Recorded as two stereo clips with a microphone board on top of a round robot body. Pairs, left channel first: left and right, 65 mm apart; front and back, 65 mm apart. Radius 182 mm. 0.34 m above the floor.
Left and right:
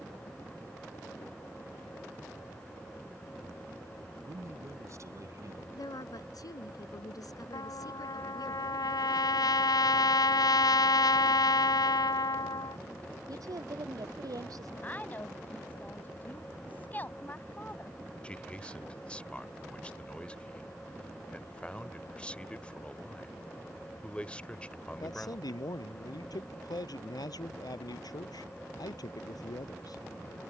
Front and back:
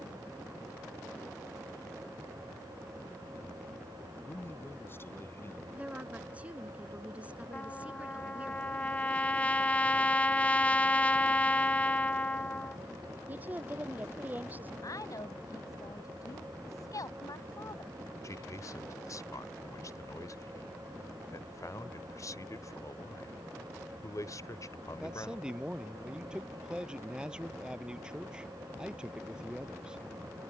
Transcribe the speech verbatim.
There are but two people who discover the secret of weird. You two have given me a pretty anxious. I know who he's going to be. Scalp my father. She hastened to the spot from which the noise came, and found it proceeded from a lion, who lay stretched upon the ground. That Sunday morning, when you took the pledge at Nazareth Avenue Church, I took it with the others.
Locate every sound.
4.2 s a man speaking: 50° right
5.8 s a woman speaking: 110° left
7.5 s a trumpet: 70° left
13.3 s a woman speaking: 115° right
14.8 s a woman speaking: 30° left
18.2 s a man speaking: 20° left
25.0 s a man speaking: 105° left